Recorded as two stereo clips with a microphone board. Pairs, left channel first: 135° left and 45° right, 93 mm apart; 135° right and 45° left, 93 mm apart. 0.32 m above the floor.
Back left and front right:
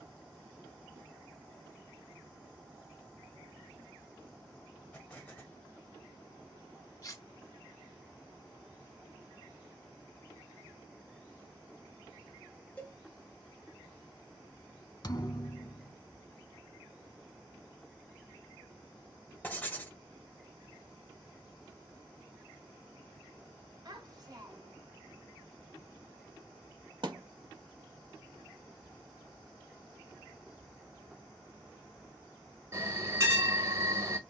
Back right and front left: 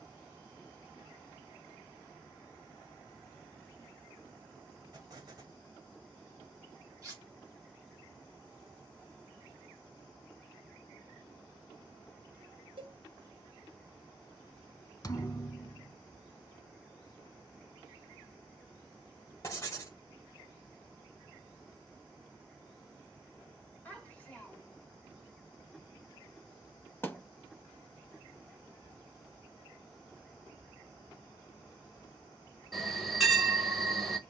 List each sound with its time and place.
4.9 s an explosion: 70° left, 1.2 m
7.0 s cutlery clinking: 90° left, 1.2 m
12.8 s a cowbell: 60° left, 0.7 m
15.0 s a thud: 175° left, 0.5 m
19.4 s writing: 165° right, 1.4 m
23.9 s a child speaking: 70° right, 1.6 m
27.0 s a thud: 70° right, 0.6 m
32.7 s a bell: 45° right, 1.1 m